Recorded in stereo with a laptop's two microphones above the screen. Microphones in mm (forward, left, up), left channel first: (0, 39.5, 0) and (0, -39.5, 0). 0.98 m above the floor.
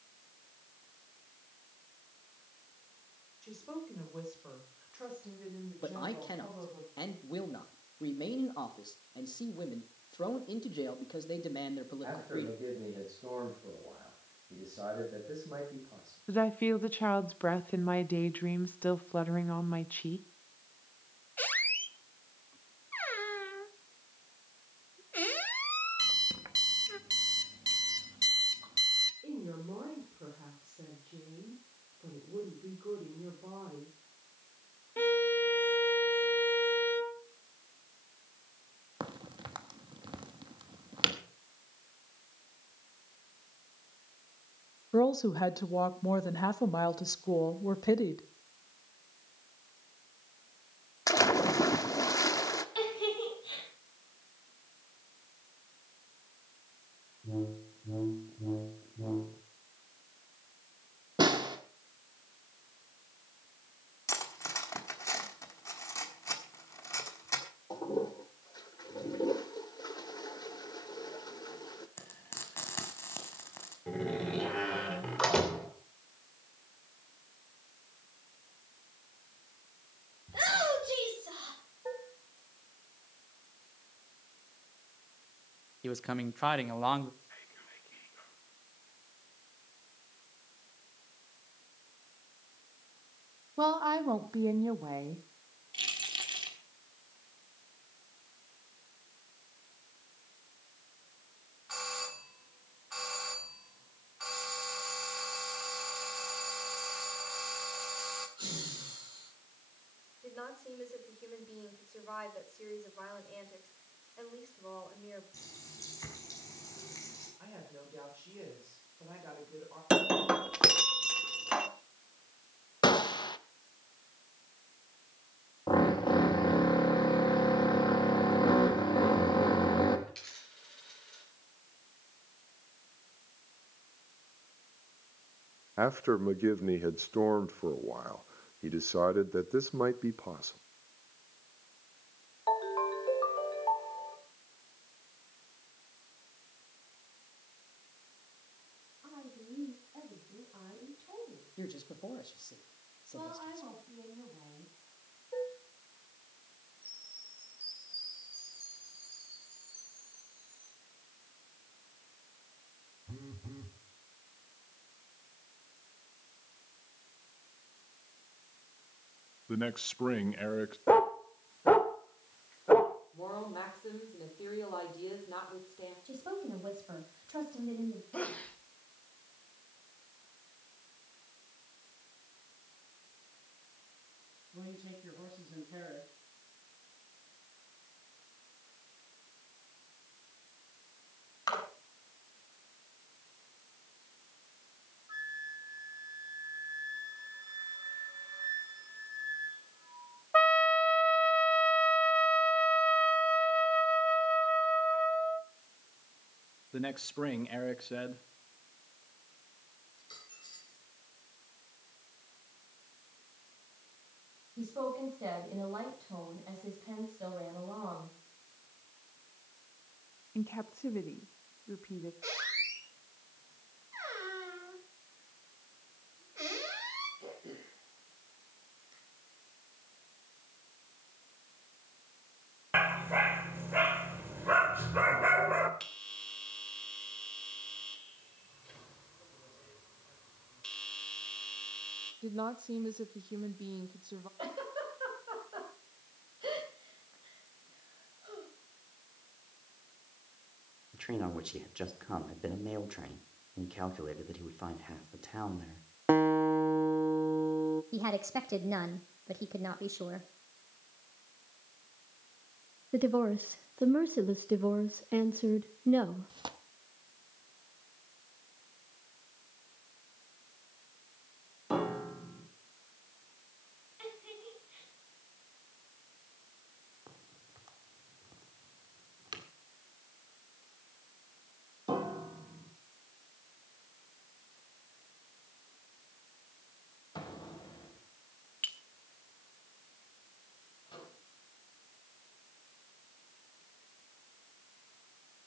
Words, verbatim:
She spoke in a whisper, trusting that in the But I general cannot, hubbub of and will not, remain in office and see women thrown into jail because they demand their political After freedom. McGivney had stormed for a while, he decided that this might be possible. Did I feel the child's breath in my daydream still fluttering on my cheek? In your mind, perhaps, said Jane, but it wouldn't be good in your body. Girls who had to walk more than half a mile to school were pitied. He was coming trotting along. Well, I won't be in your way. It did not seem as if a human being could survive that series of violent antics, and least of all, a mere... I have no doubt she is, but I got a good ar- After McGivney had stormed for a while, he decided that this might be possible. I believe everything I am told. You're just before us, you see. Well, I won't be in your way. Mm-hmm. The next spring, Eric... Moral maxims and ethereal ideas notwithstanding. She spoke in a whisper, trusting that in the... Will you take your horses and carriage? The next spring, Eric said, He spoke instead in a light tone as his pen still ran along. In captivity, repeated. Did not seem as if a human being could survive. The train on which he had just come had been a mail train, and he calculated that he would find half the town there. He had expected none, but he could not be sure. The divorce, the merciless divorce, answered no.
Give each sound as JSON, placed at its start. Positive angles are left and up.
{"t": 3.4, "sound": "a woman speaking", "side_deg": 5, "distance_m": 4.0}
{"t": 5.8, "sound": "a man speaking", "side_deg": 65, "distance_m": 1.6}
{"t": 12.0, "sound": "a man speaking", "side_deg": -45, "distance_m": 5.5}
{"t": 16.3, "sound": "a woman speaking", "side_deg": 20, "distance_m": 0.7}
{"t": 21.4, "sound": "a squeak", "side_deg": 25, "distance_m": 0.6}
{"t": 26.0, "sound": "an alarm clock", "side_deg": -50, "distance_m": 1.0}
{"t": 29.2, "sound": "a woman speaking", "side_deg": -85, "distance_m": 3.0}
{"t": 35.0, "sound": "a violin", "side_deg": 25, "distance_m": 0.7}
{"t": 39.0, "sound": "a crack", "side_deg": -80, "distance_m": 1.2}
{"t": 44.9, "sound": "a woman speaking", "side_deg": 50, "distance_m": 1.0}
{"t": 51.1, "sound": "a splash", "side_deg": 45, "distance_m": 1.0}
{"t": 52.8, "sound": "a giggle", "side_deg": 75, "distance_m": 5.0}
{"t": 57.2, "sound": "a whoosh", "side_deg": 10, "distance_m": 0.6}
{"t": 61.2, "sound": "a snare drum", "side_deg": -65, "distance_m": 1.4}
{"t": 64.1, "sound": "cutlery clinking", "side_deg": 40, "distance_m": 1.4}
{"t": 67.7, "sound": "a toilet flushing", "side_deg": 55, "distance_m": 1.0}
{"t": 72.0, "sound": "frying", "side_deg": 30, "distance_m": 1.7}
{"t": 73.9, "sound": "a door slam", "side_deg": 10, "distance_m": 3.5}
{"t": 80.3, "sound": "a shout", "side_deg": -75, "distance_m": 6.0}
{"t": 81.8, "sound": "dishes clattering", "side_deg": -35, "distance_m": 4.0}
{"t": 85.8, "sound": "a man speaking", "side_deg": 0, "distance_m": 0.8}
{"t": 87.2, "sound": "whispering", "side_deg": 30, "distance_m": 1.5}
{"t": 93.6, "sound": "a woman speaking", "side_deg": -55, "distance_m": 0.9}
{"t": 95.7, "sound": "keys jangling", "side_deg": -85, "distance_m": 1.9}
{"t": 101.7, "sound": "a doorbell", "side_deg": -5, "distance_m": 2.5}
{"t": 108.4, "sound": "laughter", "side_deg": -85, "distance_m": 9.0}
{"t": 110.2, "sound": "a woman speaking", "side_deg": 5, "distance_m": 4.0}
{"t": 115.3, "sound": "a running tap", "side_deg": 45, "distance_m": 4.5}
{"t": 117.4, "sound": "a man speaking", "side_deg": -35, "distance_m": 4.5}
{"t": 119.9, "sound": "breaking glass", "side_deg": -10, "distance_m": 0.7}
{"t": 122.8, "sound": "a gunshot", "side_deg": 65, "distance_m": 0.5}
{"t": 125.7, "sound": "a drill", "side_deg": 70, "distance_m": 1.6}
{"t": 130.1, "sound": "a dropped coin", "side_deg": 10, "distance_m": 5.0}
{"t": 135.8, "sound": "a man speaking", "side_deg": -35, "distance_m": 0.6}
{"t": 142.5, "sound": "a ringtone", "side_deg": 70, "distance_m": 1.5}
{"t": 149.0, "sound": "a woman speaking", "side_deg": -60, "distance_m": 7.5}
{"t": 151.6, "sound": "a man speaking", "side_deg": 65, "distance_m": 2.0}
{"t": 153.1, "sound": "a woman speaking", "side_deg": -80, "distance_m": 8.5}
{"t": 155.3, "sound": "dishes clattering", "side_deg": 45, "distance_m": 3.0}
{"t": 156.8, "sound": "a chime", "side_deg": -25, "distance_m": 5.5}
{"t": 163.1, "sound": "a phone buzzing", "side_deg": -55, "distance_m": 1.1}
{"t": 169.5, "sound": "a man speaking", "side_deg": 5, "distance_m": 0.7}
{"t": 170.9, "sound": "a dog barking", "side_deg": 20, "distance_m": 1.5}
{"t": 173.1, "sound": "a woman speaking", "side_deg": 80, "distance_m": 4.0}
{"t": 176.1, "sound": "a woman speaking", "side_deg": -65, "distance_m": 5.5}
{"t": 178.1, "sound": "a sneeze", "side_deg": 20, "distance_m": 1.3}
{"t": 184.5, "sound": "a man speaking", "side_deg": -75, "distance_m": 9.5}
{"t": 191.5, "sound": "a splash", "side_deg": 55, "distance_m": 4.5}
{"t": 195.1, "sound": "a flute", "side_deg": -70, "distance_m": 8.5}
{"t": 200.3, "sound": "a trumpet", "side_deg": 15, "distance_m": 0.8}
{"t": 206.7, "sound": "a man speaking", "side_deg": 5, "distance_m": 0.7}
{"t": 210.0, "sound": "a dropped coin", "side_deg": 70, "distance_m": 4.5}
{"t": 214.6, "sound": "a woman speaking", "side_deg": -60, "distance_m": 5.5}
{"t": 220.3, "sound": "a woman speaking", "side_deg": 35, "distance_m": 1.1}
{"t": 222.2, "sound": "a squeak", "side_deg": -40, "distance_m": 4.5}
{"t": 227.2, "sound": "throat clearing", "side_deg": -75, "distance_m": 6.0}
{"t": 232.7, "sound": "a dog barking", "side_deg": -25, "distance_m": 1.1}
{"t": 235.8, "sound": "a bell", "side_deg": 10, "distance_m": 2.5}
{"t": 242.2, "sound": "a woman speaking", "side_deg": -70, "distance_m": 1.0}
{"t": 244.4, "sound": "a giggle", "side_deg": -85, "distance_m": 3.5}
{"t": 250.9, "sound": "a man speaking", "side_deg": -10, "distance_m": 2.5}
{"t": 256.1, "sound": "a guitar", "side_deg": -25, "distance_m": 0.5}
{"t": 257.9, "sound": "a woman speaking", "side_deg": -40, "distance_m": 1.0}
{"t": 262.9, "sound": "a woman speaking", "side_deg": -25, "distance_m": 0.6}
{"t": 266.3, "sound": "tearing paper", "side_deg": -75, "distance_m": 0.7}
{"t": 271.7, "sound": "a piano", "side_deg": -10, "distance_m": 2.5}
{"t": 274.0, "sound": "a giggle", "side_deg": -15, "distance_m": 5.0}
{"t": 277.1, "sound": "a crack", "side_deg": -65, "distance_m": 1.8}
{"t": 281.9, "sound": "a piano", "side_deg": -65, "distance_m": 2.0}
{"t": 287.1, "sound": "an explosion", "side_deg": 65, "distance_m": 5.0}
{"t": 288.6, "sound": "a clink", "side_deg": 25, "distance_m": 1.6}
{"t": 290.9, "sound": "a microwave", "side_deg": 85, "distance_m": 4.0}